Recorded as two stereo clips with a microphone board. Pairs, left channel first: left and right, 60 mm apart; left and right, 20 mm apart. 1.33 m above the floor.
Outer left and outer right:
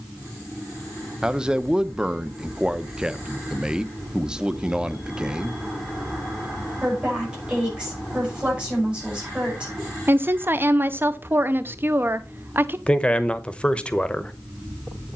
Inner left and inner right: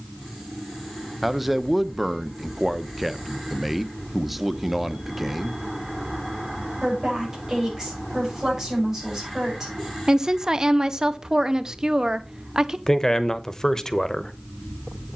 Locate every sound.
1.2 s a man speaking: 10° right (ahead or behind), 0.7 m
6.8 s a woman speaking: 20° right (ahead or behind), 7 m
10.1 s a woman speaking: 35° right (ahead or behind), 0.9 m
12.9 s a man speaking: 20° left (ahead or behind), 0.9 m